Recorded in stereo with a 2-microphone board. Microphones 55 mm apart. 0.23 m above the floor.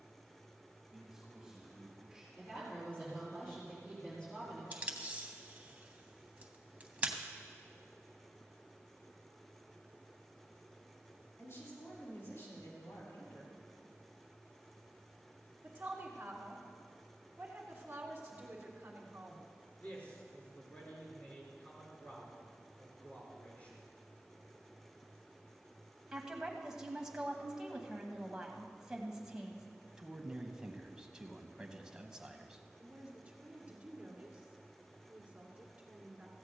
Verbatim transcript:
De Cadre was in Bangladesh. I think he'd been swabbing him. And she's more of a musician than you are a painter. But tell me, Pavel, what had the flowers to do with your coming home? This is the readily made common ground of cooperation. After breakfast, you must go up and stay with her a little while, said Missus Haynes. To ordinary thinkers, to unprejudiced outsiders. When the trio, did you notice the result of turning back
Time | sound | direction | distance
0.9 | a man speaking | 10° right (ahead or behind) | 4.5 m
2.4 | a woman speaking | 15° left (ahead or behind) | 5 m
4.7 | tape being pulled | 30° right (ahead or behind) | 1.1 m
11.4 | a woman speaking | 55° left (ahead or behind) | 4.5 m
15.6 | a woman speaking | 25° right (ahead or behind) | 1.7 m
19.8 | a man speaking | 25° left (ahead or behind) | 4 m
26.1 | a woman speaking | 10° right (ahead or behind) | 1.3 m
30.0 | a man speaking | 15° right (ahead or behind) | 1.1 m
32.8 | a woman speaking | 20° right (ahead or behind) | 2 m